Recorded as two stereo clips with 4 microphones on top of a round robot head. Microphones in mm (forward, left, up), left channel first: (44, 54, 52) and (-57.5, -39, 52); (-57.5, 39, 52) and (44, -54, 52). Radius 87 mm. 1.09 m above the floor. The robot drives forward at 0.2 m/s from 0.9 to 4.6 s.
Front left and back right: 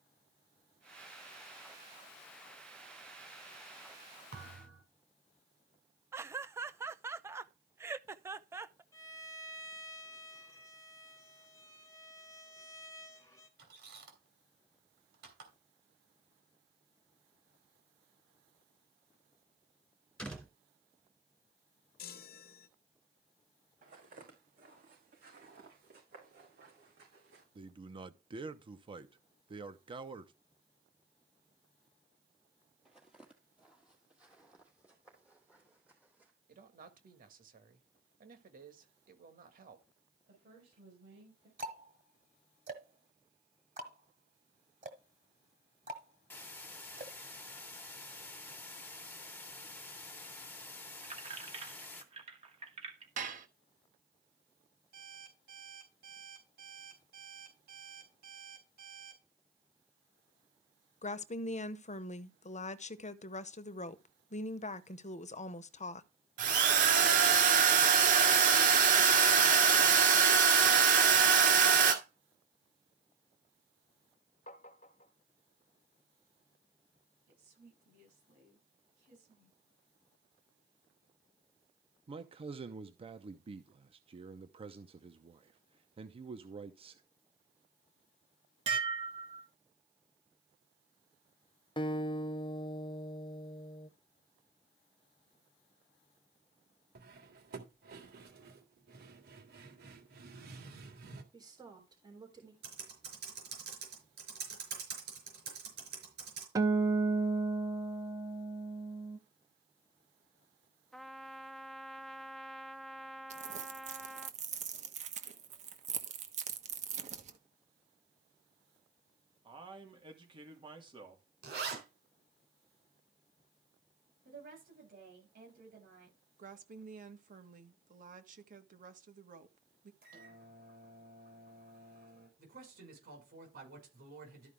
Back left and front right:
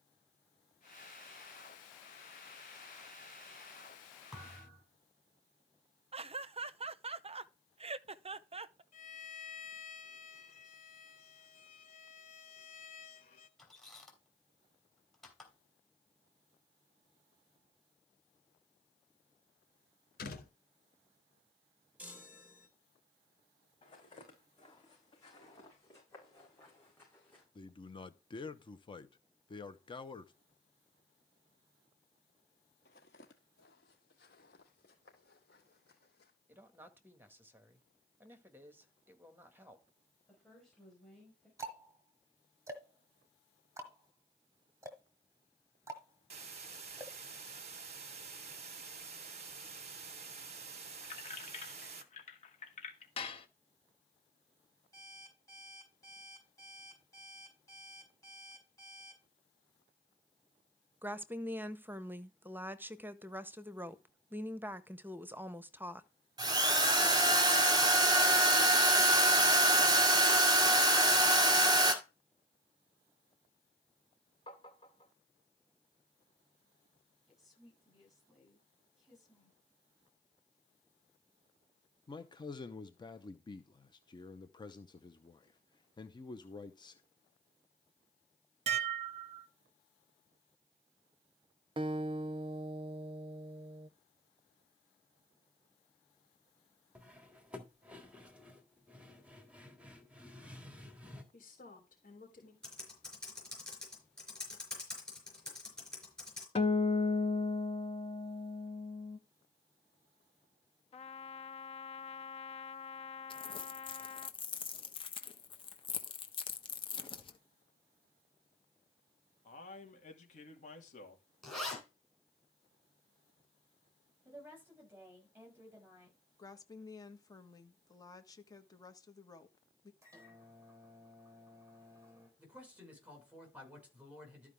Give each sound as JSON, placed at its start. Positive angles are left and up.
{"t": 4.3, "sound": "a thud", "azimuth_deg": -135, "distance_m": 5.0}
{"t": 6.1, "sound": "laughter", "azimuth_deg": -70, "distance_m": 0.7}
{"t": 8.9, "sound": "a violin", "azimuth_deg": 115, "distance_m": 1.5}
{"t": 13.6, "sound": "a squeak", "azimuth_deg": -135, "distance_m": 3.0}
{"t": 20.2, "sound": "a door slam", "azimuth_deg": 125, "distance_m": 3.0}
{"t": 22.0, "sound": "a chime", "azimuth_deg": 40, "distance_m": 1.1}
{"t": 23.8, "sound": "footsteps", "azimuth_deg": -165, "distance_m": 5.5}
{"t": 27.6, "sound": "a man speaking", "azimuth_deg": 180, "distance_m": 1.0}
{"t": 32.9, "sound": "footsteps", "azimuth_deg": 140, "distance_m": 1.9}
{"t": 36.5, "sound": "a man speaking", "azimuth_deg": -120, "distance_m": 1.7}
{"t": 40.3, "sound": "a woman speaking", "azimuth_deg": -135, "distance_m": 5.0}
{"t": 41.6, "sound": "ticking", "azimuth_deg": -105, "distance_m": 1.3}
{"t": 46.3, "sound": "a hiss", "azimuth_deg": -30, "distance_m": 0.8}
{"t": 51.0, "sound": "keys jangling", "azimuth_deg": 175, "distance_m": 2.0}
{"t": 53.2, "sound": "dishes clattering", "azimuth_deg": -170, "distance_m": 0.9}
{"t": 54.9, "sound": "an alarm clock", "azimuth_deg": -155, "distance_m": 4.5}
{"t": 61.0, "sound": "a woman speaking", "azimuth_deg": 30, "distance_m": 0.7}
{"t": 66.4, "sound": "a drill", "azimuth_deg": -105, "distance_m": 2.0}
{"t": 74.5, "sound": "tapping", "azimuth_deg": 80, "distance_m": 1.2}
{"t": 77.3, "sound": "a woman speaking", "azimuth_deg": -130, "distance_m": 7.5}
{"t": 82.1, "sound": "a man speaking", "azimuth_deg": -175, "distance_m": 0.8}
{"t": 88.7, "sound": "dishes clattering", "azimuth_deg": -85, "distance_m": 0.7}
{"t": 91.8, "sound": "a guitar", "azimuth_deg": 0, "distance_m": 0.6}
{"t": 97.0, "sound": "cutlery clinking", "azimuth_deg": -125, "distance_m": 1.6}
{"t": 101.3, "sound": "a woman speaking", "azimuth_deg": 160, "distance_m": 3.5}
{"t": 102.6, "sound": "typing on a keyboard", "azimuth_deg": -135, "distance_m": 5.0}
{"t": 106.5, "sound": "a guitar", "azimuth_deg": 170, "distance_m": 0.5}
{"t": 110.9, "sound": "a trumpet", "azimuth_deg": 130, "distance_m": 0.5}
{"t": 113.3, "sound": "crumpling", "azimuth_deg": -170, "distance_m": 1.2}
{"t": 119.5, "sound": "a man speaking", "azimuth_deg": 165, "distance_m": 2.5}
{"t": 121.4, "sound": "a zipper", "azimuth_deg": -135, "distance_m": 4.0}
{"t": 124.2, "sound": "a woman speaking", "azimuth_deg": -120, "distance_m": 8.0}
{"t": 126.4, "sound": "a woman speaking", "azimuth_deg": -160, "distance_m": 1.4}
{"t": 130.0, "sound": "a microwave", "azimuth_deg": -110, "distance_m": 4.0}
{"t": 132.4, "sound": "a man speaking", "azimuth_deg": -120, "distance_m": 5.5}